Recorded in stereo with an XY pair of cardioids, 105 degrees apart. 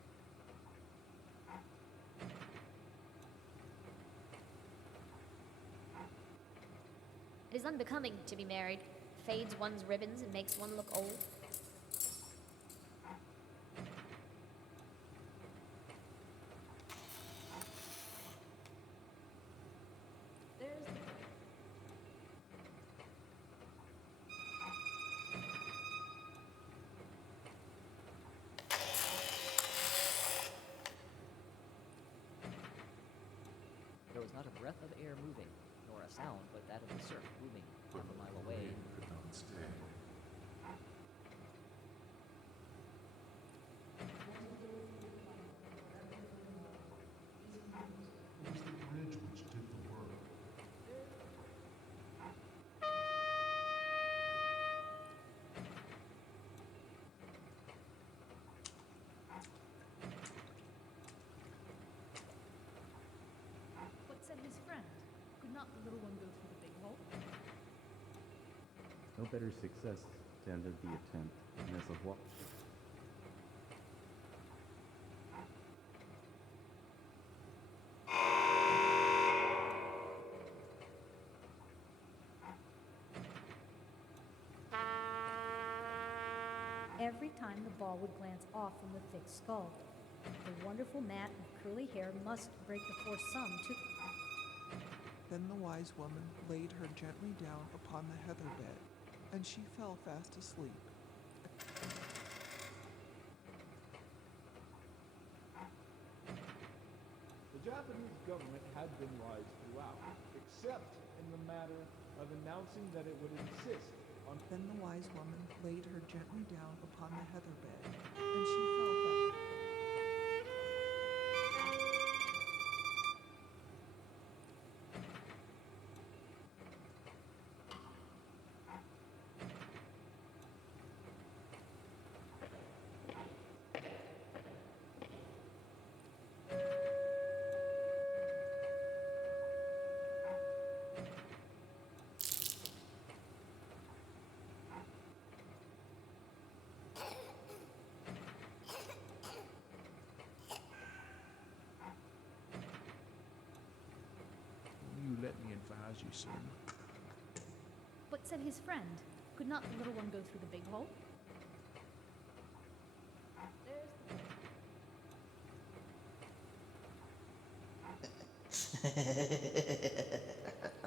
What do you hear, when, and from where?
7.5 s a woman speaking: 60° right, 0.9 m
10.5 s keys jangling: 65° left, 6.5 m
16.8 s a camera shutter: 15° left, 2 m
20.6 s a woman speaking: 5° left, 2 m
24.3 s a violin: 65° right, 9.5 m
28.6 s a camera shutter: 70° left, 1.4 m
34.1 s a man speaking: 60° left, 0.8 m
37.9 s a man speaking: 35° right, 3.5 m
44.1 s a woman speaking: 70° right, 8.5 m
48.4 s a man speaking: 35° right, 4.5 m
50.9 s a woman speaking: 30° right, 3.5 m
52.8 s a trumpet: 25° left, 1.5 m
58.6 s a splash: 60° left, 0.7 m
64.1 s a woman speaking: 30° left, 1.8 m
69.2 s a man speaking: 40° right, 0.8 m
72.2 s tearing paper: 55° right, 4.5 m
78.1 s a car horn: 65° left, 5 m
84.7 s a trumpet: 65° right, 0.7 m
87.0 s a woman speaking: 30° left, 1.0 m
92.8 s a violin: 55° right, 5 m
95.3 s a woman speaking: 65° left, 0.5 m
101.6 s a dropped coin: 30° left, 4 m
107.5 s a man speaking: 65° right, 0.8 m
114.5 s a woman speaking: 70° right, 1.5 m
118.2 s a violin: 65° right, 0.6 m
121.3 s a violin: 60° right, 0.6 m
127.7 s a snare drum: 50° left, 3 m
132.4 s footsteps: 70° left, 7 m
136.5 s a flute: 15° right, 2 m
142.2 s crumpling: 65° right, 1.7 m
146.9 s a cough: 25° left, 1.4 m
150.7 s a cat meowing: 60° right, 7 m
154.8 s a man speaking: 40° left, 0.6 m
156.7 s a thud: 40° left, 2.5 m
158.1 s a woman speaking: 35° right, 1.0 m
163.7 s a woman speaking: 5° right, 1.4 m
168.0 s laughter: 5° left, 1.4 m